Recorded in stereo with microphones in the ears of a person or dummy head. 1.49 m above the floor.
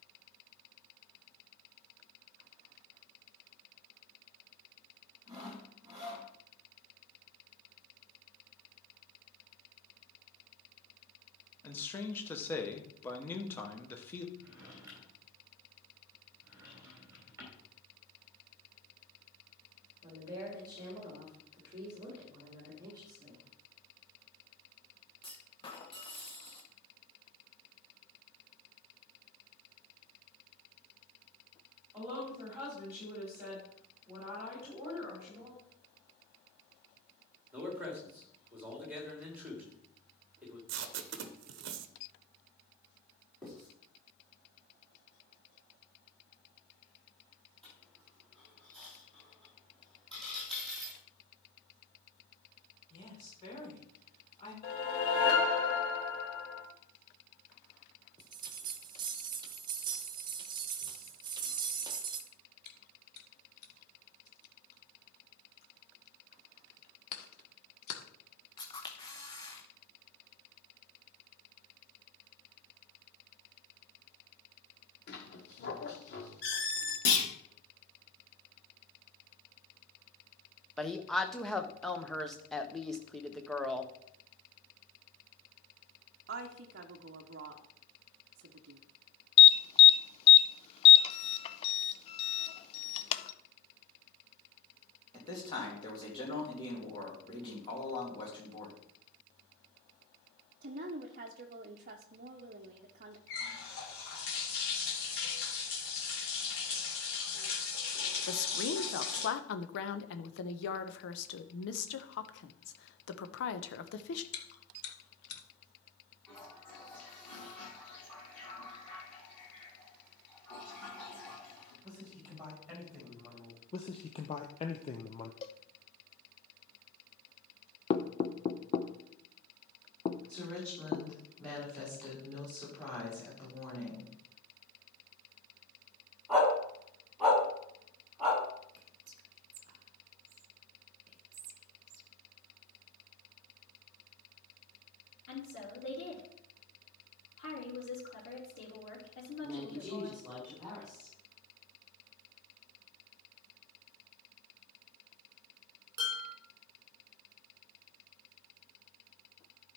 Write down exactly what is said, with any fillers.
And strange to say, by noontime the feel When the bear had shambled off, the trees looked at one another anxiously. Alone with her husband, she would have said, "What ought I to order, Archibald?" Though her presence was altogether an intrusion, it was... Yes, very. I... But he ought to have Elmhurst at least, pleaded the girl. I think I will go abroad, said the Duke. At this time, there was a general Indian war raging all along the western border. To none would Hasdrubal entrust more willingly the conduct. The screen fell flat on the ground, and within a yard of her stood Mister Hopkins, the proprietor of the fish. Listen, he can buy anything in money. Listen, he can buy anything in money. Sir Richmond manifested no surprise at the warning. And so they did. Harry was as clever at stable work as much as he changed his life to Paris.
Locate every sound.
5.3 s sawing: 25° right (ahead or behind), 4 m
11.6 s a man speaking: 20° left (ahead or behind), 1.2 m
14.4 s a drawer: 25° right (ahead or behind), 2.5 m
20.0 s a woman speaking: 25° right (ahead or behind), 2 m
25.2 s a clunk: 20° left (ahead or behind), 1.2 m
31.9 s a woman speaking: 20° right (ahead or behind), 4.5 m
37.5 s a man speaking: 15° right (ahead or behind), 3 m
40.7 s tape being pulled: 75° right (ahead or behind), 0.9 m
43.4 s writing: 5° right (ahead or behind), 4 m
47.6 s a dropped coin: 5° right (ahead or behind), 2.5 m
52.9 s a woman speaking: 25° left (ahead or behind), 4 m
54.6 s a whoosh: 65° left (ahead or behind), 4 m
58.2 s a bell: 20° right (ahead or behind), 1.2 m
62.6 s chewing: 50° left (ahead or behind), 1.5 m
68.6 s a camera shutter: 15° left (ahead or behind), 0.9 m
75.1 s a squeak: 40° left (ahead or behind), 1.3 m
77.0 s a clunk: 65° left (ahead or behind), 1.8 m
80.8 s a woman speaking: 5° right (ahead or behind), 0.9 m
86.3 s a woman speaking: 60° right (ahead or behind), 0.8 m
89.4 s an alarm: 40° left (ahead or behind), 0.7 m
95.1 s a man speaking: 20° left (ahead or behind), 3 m
100.6 s a woman speaking: 45° right (ahead or behind), 0.7 m
103.3 s a running tap: 65° left (ahead or behind), 3 m
108.3 s a woman speaking: 65° left (ahead or behind), 0.8 m
114.3 s chewing: 75° left (ahead or behind), 1.4 m
116.3 s a toilet flushing: centre (ahead or behind), 6 m
121.8 s a man speaking: 15° right (ahead or behind), 6 m
123.7 s a man speaking: 25° left (ahead or behind), 0.7 m
125.4 s a cowbell: 40° left (ahead or behind), 0.5 m
127.9 s knocking: 40° left (ahead or behind), 0.7 m
130.3 s a woman speaking: centre (ahead or behind), 4 m
136.3 s a dog barking: 10° right (ahead or behind), 5 m
138.8 s whispering: 50° right (ahead or behind), 1.8 m
145.3 s a woman speaking: 60° left (ahead or behind), 3 m
149.4 s a woman speaking: 15° right (ahead or behind), 4 m
156.0 s dishes clattering: 30° right (ahead or behind), 3 m